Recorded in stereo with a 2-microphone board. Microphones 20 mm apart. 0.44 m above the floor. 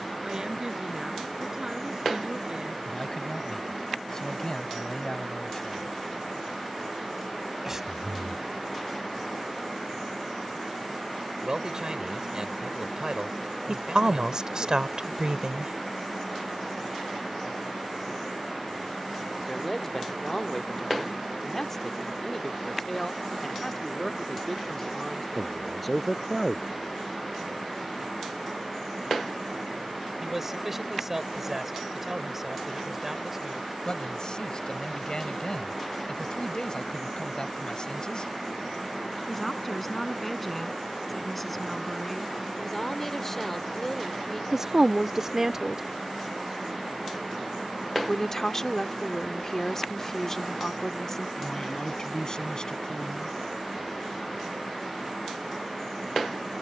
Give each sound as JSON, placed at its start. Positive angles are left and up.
{"t": 0.2, "sound": "a woman speaking", "side_deg": -35}
{"t": 2.9, "sound": "a man speaking", "side_deg": 30}
{"t": 7.7, "sound": "breathing", "side_deg": -20}
{"t": 11.4, "sound": "a man speaking", "side_deg": -40}
{"t": 13.7, "sound": "a woman speaking", "side_deg": -45}
{"t": 19.4, "sound": "a man speaking", "side_deg": 15}
{"t": 25.4, "sound": "a man speaking", "side_deg": 5}
{"t": 30.2, "sound": "a man speaking", "side_deg": -20}
{"t": 33.9, "sound": "a man speaking", "side_deg": 45}
{"t": 39.3, "sound": "a woman speaking", "side_deg": 10}
{"t": 42.5, "sound": "a woman speaking", "side_deg": 15}
{"t": 44.5, "sound": "a woman speaking", "side_deg": -30}
{"t": 48.1, "sound": "a woman speaking", "side_deg": 20}
{"t": 51.4, "sound": "a man speaking", "side_deg": 40}